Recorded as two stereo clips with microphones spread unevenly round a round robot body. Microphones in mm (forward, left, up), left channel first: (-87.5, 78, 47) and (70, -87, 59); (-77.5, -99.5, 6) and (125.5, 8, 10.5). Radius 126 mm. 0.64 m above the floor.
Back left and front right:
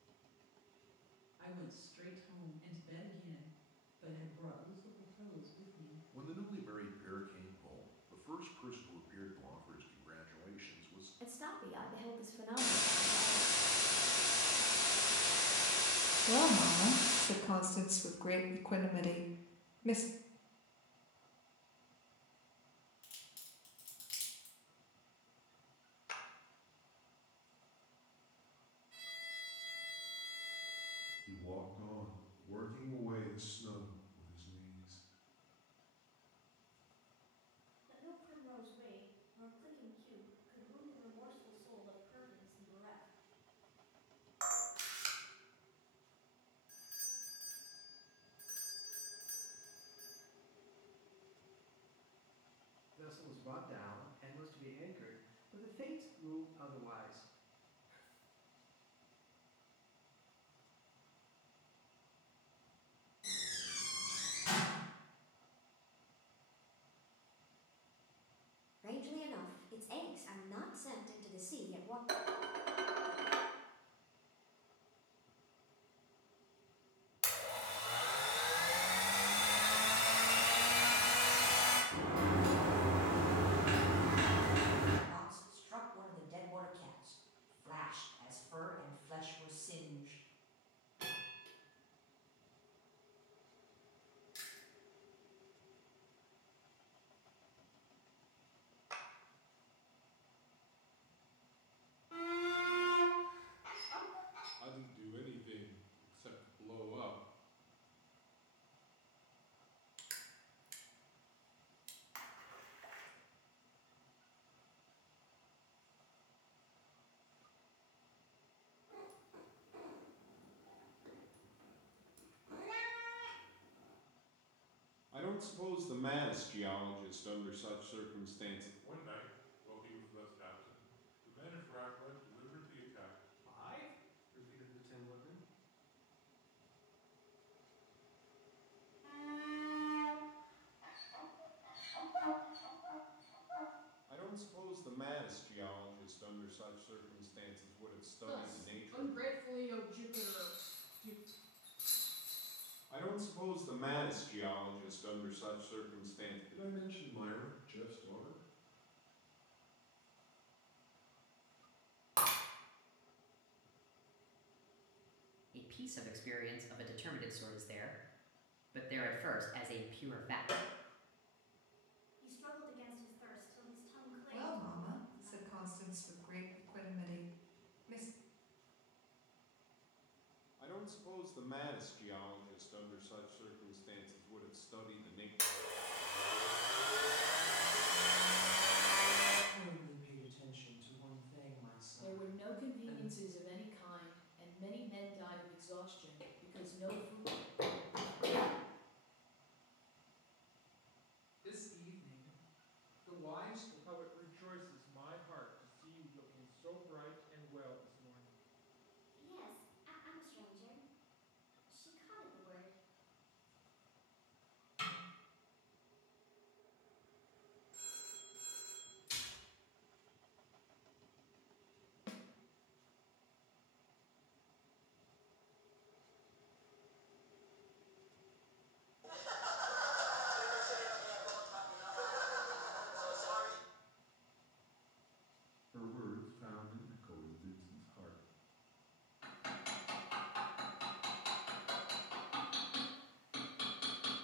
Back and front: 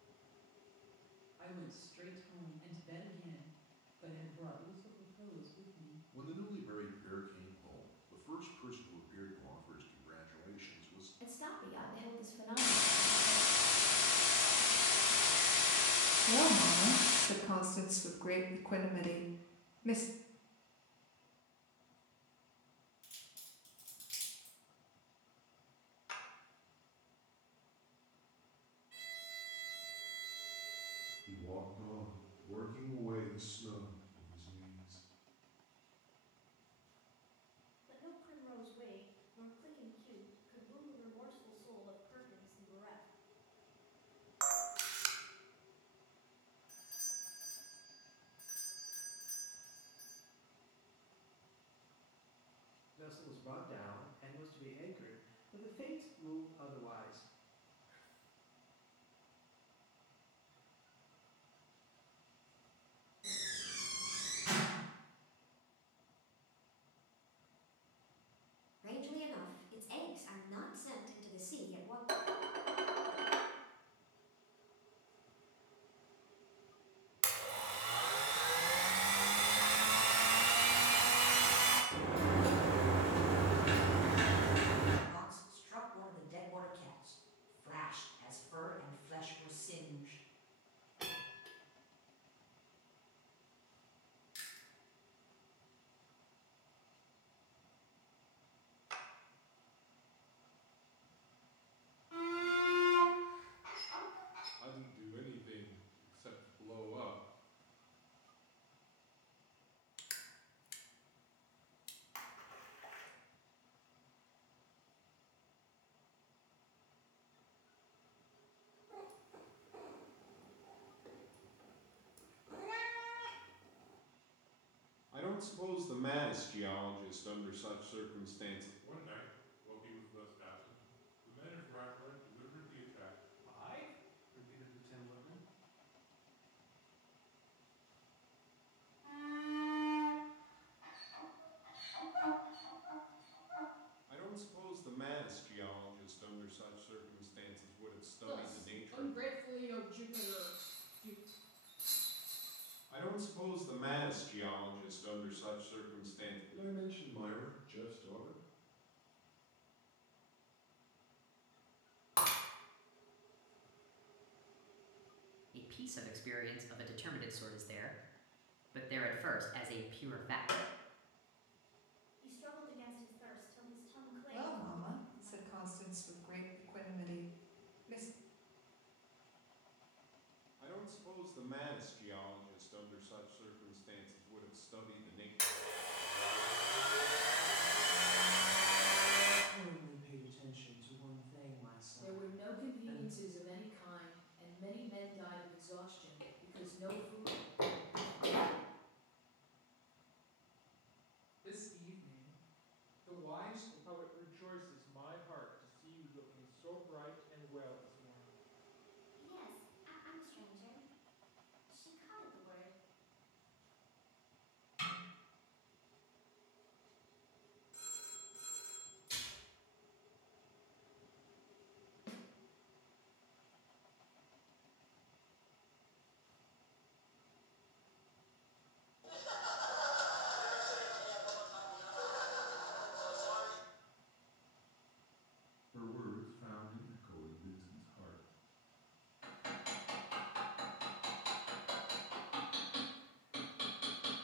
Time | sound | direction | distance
1.4 | a woman speaking | 45° right | 1.4 m
6.1 | a man speaking | 125° right | 0.8 m
11.2 | a woman speaking | 125° right | 1.1 m
12.6 | a hiss | 150° right | 0.5 m
16.3 | a woman speaking | 175° left | 0.6 m
23.0 | a crack | 150° left | 2.0 m
26.1 | a clap | straight behind | 0.6 m
28.9 | a violin | 15° right | 0.9 m
31.3 | a man speaking | 110° left | 2 m
37.9 | a woman speaking | 85° right | 2.0 m
44.4 | a camera shutter | 10° left | 0.5 m
46.7 | a doorbell | 130° right | 1.4 m
53.0 | a man speaking | 95° right | 0.9 m
57.9 | whispering | 125° left | 1.0 m
63.2 | a door slam | 110° left | 1.6 m
68.8 | a woman speaking | 150° right | 1.1 m
72.1 | dishes clattering | 20° right | 0.6 m
77.2 | a blender | 70° left | 0.7 m
81.9 | a sliding door | 40° right | 0.9 m
85.1 | a woman speaking | 120° right | 2 m
91.0 | a bell | 60° right | 1.2 m
94.3 | chewing | 150° right | 1.0 m
98.9 | a clap | 30° left | 0.7 m
102.1 | a shout | 165° right | 1.8 m
104.6 | a man speaking | 20° right | 0.8 m
110.0 | crushing | 100° right | 0.5 m
112.2 | a splash | 90° right | 0.9 m
118.9 | a cat meowing | 55° right | 1.0 m
125.1 | a man speaking | 20° right | 0.6 m
128.8 | a man speaking | 160° left | 1.7 m
133.4 | a man speaking | 165° left | 1.8 m
139.0 | a shout | 170° right | 2 m
144.1 | a man speaking | 25° left | 0.7 m
148.3 | a woman speaking | 35° right | 1.9 m
150.1 | a rattle | 105° left | 1.4 m
152.9 | a man speaking | 150° right | 1.2 m
156.5 | a man speaking | 135° left | 1.7 m
162.2 | breaking glass | 105° right | 0.9 m
165.5 | a man speaking | 10° left | 0.8 m
170.5 | a gunshot | 155° right | 0.5 m
172.2 | a woman speaking | 140° left | 1.9 m
174.3 | a woman speaking | 35° right | 1.2 m
180.6 | a man speaking | 90° left | 0.7 m
185.4 | a blender | 175° right | 1.7 m
189.5 | a woman speaking | 130° left | 1.6 m
192.0 | a woman speaking | 145° left | 0.7 m
196.2 | running footsteps | 155° right | 1.4 m
201.4 | a woman speaking | 145° left | 2 m
203.8 | a woman speaking | 80° right | 0.8 m
209.2 | a woman speaking | 160° right | 1.8 m
214.8 | a snare drum | 165° right | 2 m
217.7 | a phone ringing | 95° right | 1.5 m
219.1 | a splash | 135° left | 2 m
222.1 | a snare drum | 165° left | 0.5 m
229.0 | laughter | 120° right | 0.6 m
235.7 | a man speaking | 130° right | 1.5 m
239.2 | hammering | 145° left | 2 m